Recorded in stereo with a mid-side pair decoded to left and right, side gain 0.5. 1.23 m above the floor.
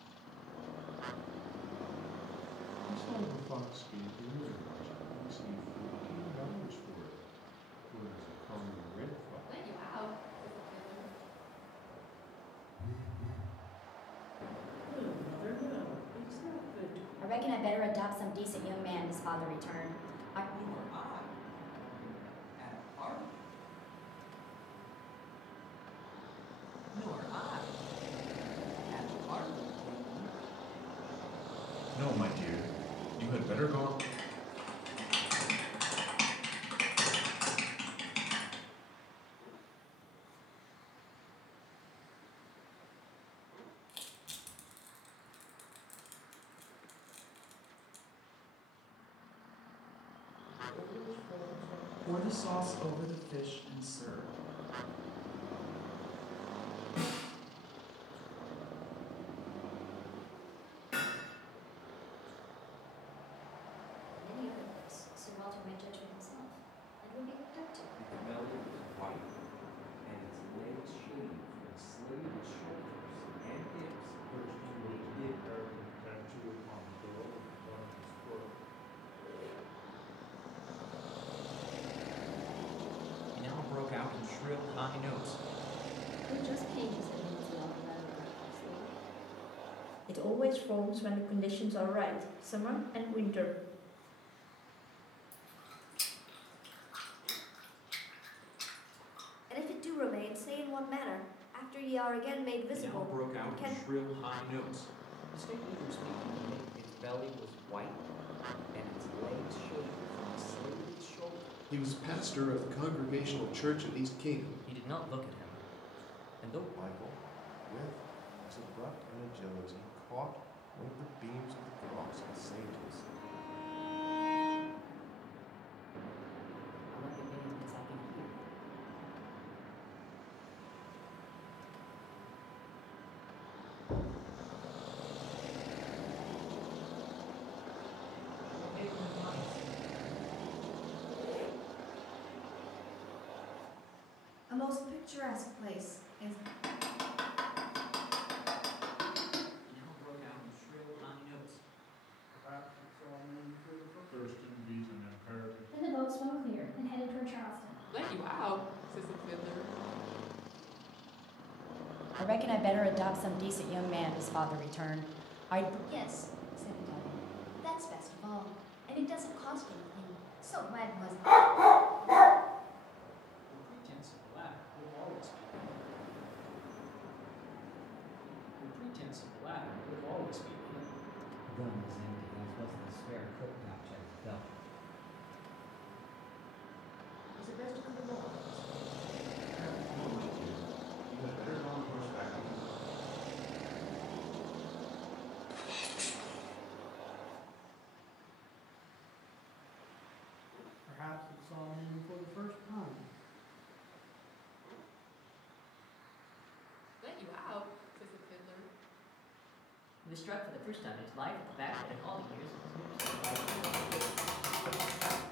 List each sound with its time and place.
2.9 s a man speaking: 35° left, 0.9 m
9.5 s a woman speaking: 60° left, 1.3 m
12.8 s a phone buzzing: 55° left, 1.4 m
14.9 s a woman speaking: 65° left, 1.4 m
17.2 s a woman speaking: 55° left, 0.9 m
20.5 s a woman speaking: 50° left, 1.5 m
26.9 s a woman speaking: 25° left, 0.8 m
31.9 s a man speaking: 35° left, 0.7 m
34.0 s writing: 45° left, 1.3 m
43.9 s crushing: 30° left, 0.8 m
50.6 s a woman speaking: 60° left, 1.5 m
52.1 s a woman speaking: 40° left, 1.3 m
57.0 s a snare drum: 60° left, 1.4 m
60.9 s hammering: 45° left, 1.9 m
64.2 s a woman speaking: 70° left, 1.2 m
68.0 s a man speaking: 50° left, 1.5 m
74.3 s a man speaking: 45° left, 0.7 m
79.0 s a squeak: 50° left, 0.8 m
83.3 s a man speaking: 25° left, 0.7 m
86.3 s a woman speaking: 50° left, 0.7 m
90.1 s a woman speaking: 50° left, 0.9 m
95.3 s chewing: 45° left, 1.4 m
99.5 s a woman speaking: 45° left, 0.7 m
102.7 s a man speaking: 65° left, 0.9 m
105.3 s a man speaking: 35° left, 0.6 m
106.8 s a man speaking: 35° left, 0.7 m
111.7 s a man speaking: 50° left, 0.7 m
114.7 s a man speaking: 25° left, 0.6 m
116.7 s a man speaking: 15° left, 0.6 m
123.2 s a violin: 65° left, 1.0 m
126.9 s a man speaking: 65° left, 1.0 m
133.9 s a thud: 60° left, 1.9 m
138.5 s a man speaking: 70° left, 1.7 m
140.9 s a squeak: 50° left, 1.2 m
144.5 s a woman speaking: 40° left, 1.5 m
146.4 s hammering: 50° left, 1.0 m
149.7 s a man speaking: 45° left, 1.6 m
152.3 s a man speaking: 65° left, 1.6 m
154.1 s a man speaking: 55° left, 2.0 m
155.7 s a woman speaking: 50° left, 1.4 m
157.9 s a woman speaking: 55° left, 0.6 m
162.2 s a woman speaking: straight ahead, 0.6 m
165.9 s a woman speaking: 40° left, 0.9 m
171.2 s a dog barking: 55° left, 1.9 m
173.5 s a man speaking: 60° left, 1.2 m
178.6 s a man speaking: 60° left, 1.3 m
181.5 s a man speaking: 20° left, 0.6 m
187.4 s a woman speaking: 45° left, 1.5 m
189.9 s a man speaking: 65° left, 1.1 m
195.5 s a sneeze: 25° left, 0.7 m
200.9 s a man speaking: 35° left, 1.0 m
207.0 s a woman speaking: 40° left, 0.7 m
210.1 s a man speaking: 45° left, 1.4 m
213.0 s tapping: 35° left, 0.8 m